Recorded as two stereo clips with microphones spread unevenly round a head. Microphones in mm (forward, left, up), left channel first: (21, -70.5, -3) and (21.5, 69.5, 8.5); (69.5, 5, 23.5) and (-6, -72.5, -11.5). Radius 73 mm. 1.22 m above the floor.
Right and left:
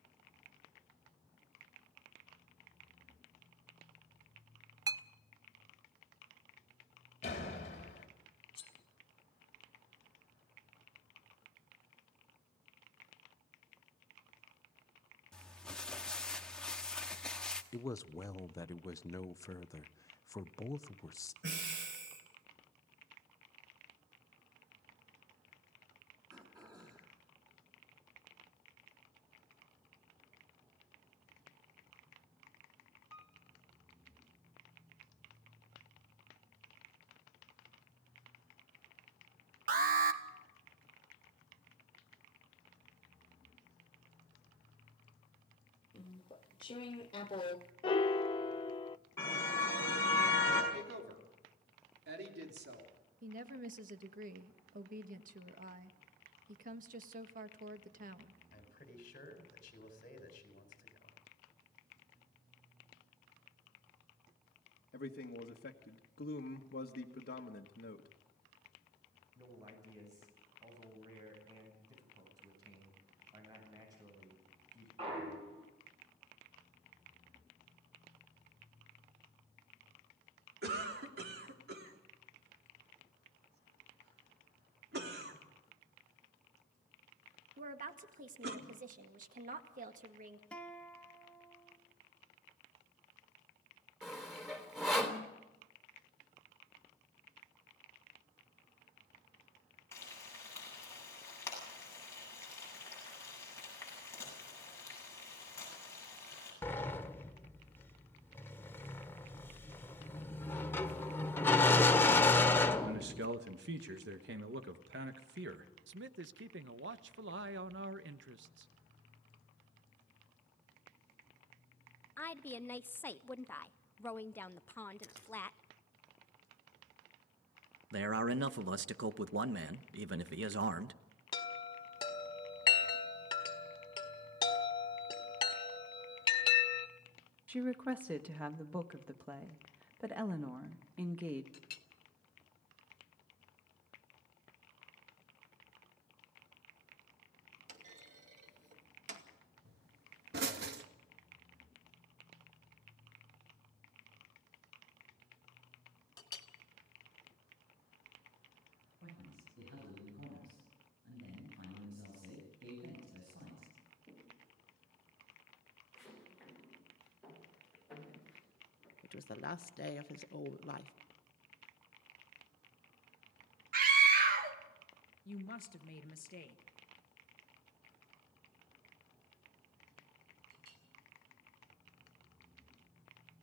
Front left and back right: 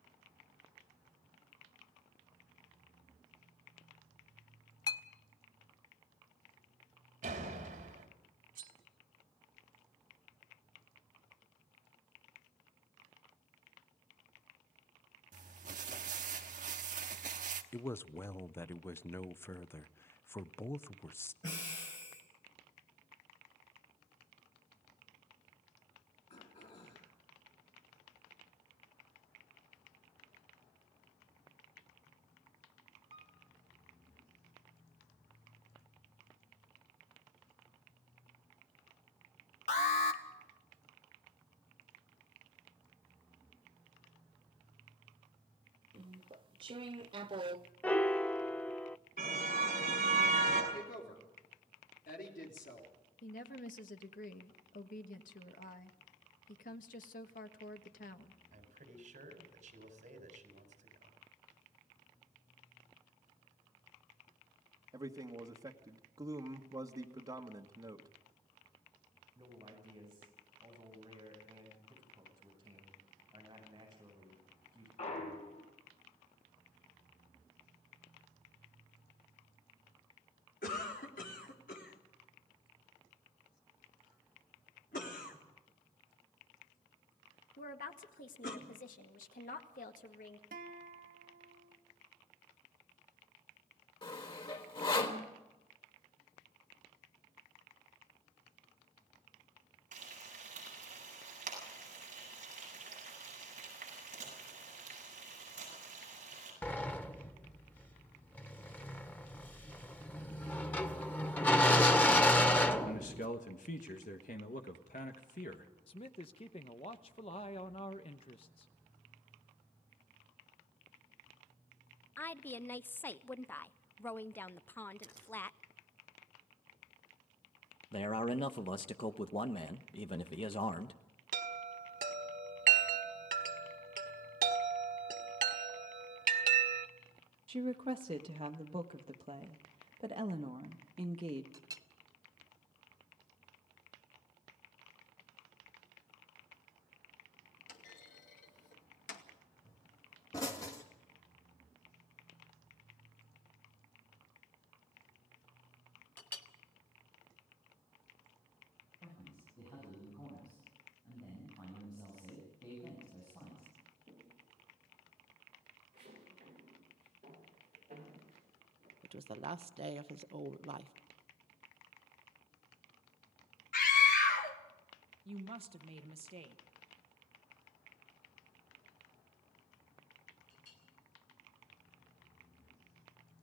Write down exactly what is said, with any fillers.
It was well that it was no further, for both were st- chewing apple. Take over. Eddie did so. He never misses a degree, obedient to her eye. He comes just so far toward the town. I'm pretty sure that she will say that she wants to go. Everything was affected. Gloom was the predominant note. No ideas, although rare and difficult to attain, are not naturally beautiful. You are about to place me in a position which cannot fail to ring. Skeleton features, there came a look of panic fear. Smith is keeping a watchful eye on our interests. I'd be a nice sight, wouldn't I? Rowing down the pond in a flat. There are enough of us to cope with one man, even if he is armed. She requested to have the book of the play, but Eleanor engaged. It was the last day of his old life. You must have made a mistake.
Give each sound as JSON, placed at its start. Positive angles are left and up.
{"t": 4.9, "sound": "a clink", "azimuth_deg": 35, "distance_m": 0.7}
{"t": 7.2, "sound": "a door slam", "azimuth_deg": -140, "distance_m": 3.5}
{"t": 8.6, "sound": "cutlery clinking", "azimuth_deg": -150, "distance_m": 1.6}
{"t": 15.3, "sound": "crumpling", "azimuth_deg": 180, "distance_m": 1.0}
{"t": 17.7, "sound": "a man speaking", "azimuth_deg": -35, "distance_m": 0.7}
{"t": 21.4, "sound": "breathing", "azimuth_deg": 110, "distance_m": 4.5}
{"t": 26.3, "sound": "throat clearing", "azimuth_deg": 25, "distance_m": 6.5}
{"t": 33.1, "sound": "a piano", "azimuth_deg": 170, "distance_m": 4.5}
{"t": 39.7, "sound": "an alarm", "azimuth_deg": 85, "distance_m": 1.7}
{"t": 45.9, "sound": "chewing", "azimuth_deg": -140, "distance_m": 0.5}
{"t": 47.8, "sound": "a piano", "azimuth_deg": -35, "distance_m": 0.5}
{"t": 49.2, "sound": "a car horn", "azimuth_deg": -165, "distance_m": 6.0}
{"t": 50.7, "sound": "a woman speaking", "azimuth_deg": 85, "distance_m": 3.5}
{"t": 53.2, "sound": "a woman speaking", "azimuth_deg": 60, "distance_m": 1.5}
{"t": 58.5, "sound": "a man speaking", "azimuth_deg": -135, "distance_m": 4.0}
{"t": 64.9, "sound": "a man speaking", "azimuth_deg": -85, "distance_m": 1.4}
{"t": 69.3, "sound": "a man speaking", "azimuth_deg": 155, "distance_m": 9.5}
{"t": 75.0, "sound": "a clunk", "azimuth_deg": 40, "distance_m": 6.0}
{"t": 80.6, "sound": "a cough", "azimuth_deg": 80, "distance_m": 3.5}
{"t": 87.6, "sound": "a woman speaking", "azimuth_deg": 60, "distance_m": 2.0}
{"t": 90.5, "sound": "a guitar", "azimuth_deg": -175, "distance_m": 1.1}
{"t": 94.0, "sound": "sawing", "azimuth_deg": 0, "distance_m": 3.5}
{"t": 99.9, "sound": "frying", "azimuth_deg": -165, "distance_m": 8.5}
{"t": 106.6, "sound": "a sliding door", "azimuth_deg": -15, "distance_m": 1.4}
{"t": 112.8, "sound": "a man speaking", "azimuth_deg": 90, "distance_m": 1.4}
{"t": 115.9, "sound": "a man speaking", "azimuth_deg": 105, "distance_m": 0.8}
{"t": 122.2, "sound": "a woman speaking", "azimuth_deg": -45, "distance_m": 0.5}
{"t": 125.0, "sound": "a finger snap", "azimuth_deg": 165, "distance_m": 5.0}
{"t": 127.9, "sound": "a man speaking", "azimuth_deg": 105, "distance_m": 0.9}
{"t": 131.3, "sound": "a chime", "azimuth_deg": -150, "distance_m": 1.7}
{"t": 137.5, "sound": "a woman speaking", "azimuth_deg": 170, "distance_m": 1.1}
{"t": 141.5, "sound": "a clink", "azimuth_deg": -75, "distance_m": 1.2}
{"t": 147.7, "sound": "a clunk", "azimuth_deg": 50, "distance_m": 2.0}
{"t": 149.7, "sound": "a pop", "azimuth_deg": 115, "distance_m": 1.6}
{"t": 156.2, "sound": "a clink", "azimuth_deg": -25, "distance_m": 1.7}
{"t": 159.0, "sound": "a man speaking", "azimuth_deg": 110, "distance_m": 8.0}
{"t": 164.1, "sound": "footsteps", "azimuth_deg": 170, "distance_m": 2.0}
{"t": 169.0, "sound": "a woman speaking", "azimuth_deg": -120, "distance_m": 0.9}
{"t": 173.7, "sound": "a scream", "azimuth_deg": 65, "distance_m": 2.0}
{"t": 175.2, "sound": "a woman speaking", "azimuth_deg": -120, "distance_m": 1.4}
{"t": 180.5, "sound": "a clink", "azimuth_deg": 75, "distance_m": 8.0}